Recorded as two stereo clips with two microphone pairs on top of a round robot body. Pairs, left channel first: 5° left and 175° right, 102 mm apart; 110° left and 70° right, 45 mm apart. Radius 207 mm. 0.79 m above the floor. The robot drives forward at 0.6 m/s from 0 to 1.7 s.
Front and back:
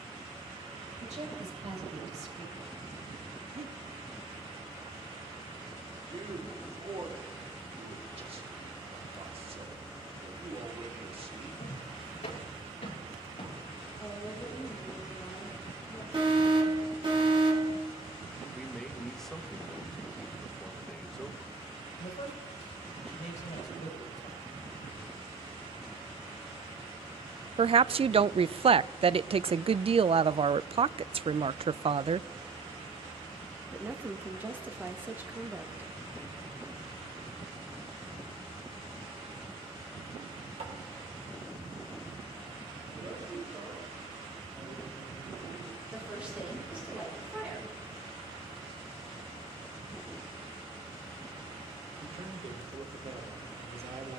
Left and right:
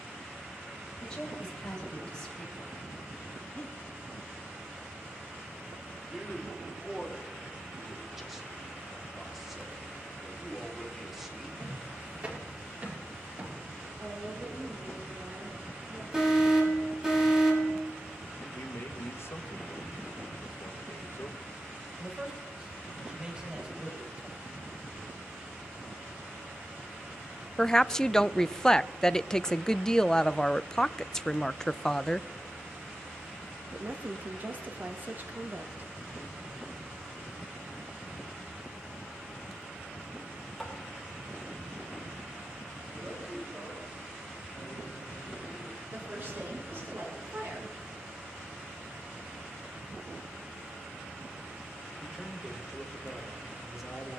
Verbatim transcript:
The joke was casually discreet. Here is the report. Just about to say, are you already asleep? Already we may need something to keep this one thing so. In the first place, which makes sense. Perhaps you don't reflect that it takes a good deal out of our pockets, remarked her father. But nothing can justify such conduct. The first thing is to light the fire. He turned to George about his eye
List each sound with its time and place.
1.0 s a woman speaking: 175° right, 5.5 m
3.5 s breathing: 175° left, 2.5 m
6.1 s a man speaking: 155° right, 3.5 m
11.6 s footsteps: 20° right, 5.5 m; by 13.6 s 25° right, 6.5 m
14.0 s a woman speaking: 75° right, 4.5 m
16.1 s an alarm: 145° right, 5.5 m
18.5 s a man speaking: 95° left, 1.3 m
22.0 s a man speaking: 5° right, 3.5 m
27.6 s a woman speaking: 170° right, 0.5 m
33.7 s a woman speaking: 110° right, 1.7 m
40.6 s tapping: 160° right, 3.5 m
42.9 s a man speaking: 120° right, 7.5 m
45.9 s a woman speaking: 100° right, 5 m
52.0 s a man speaking: 155° right, 3 m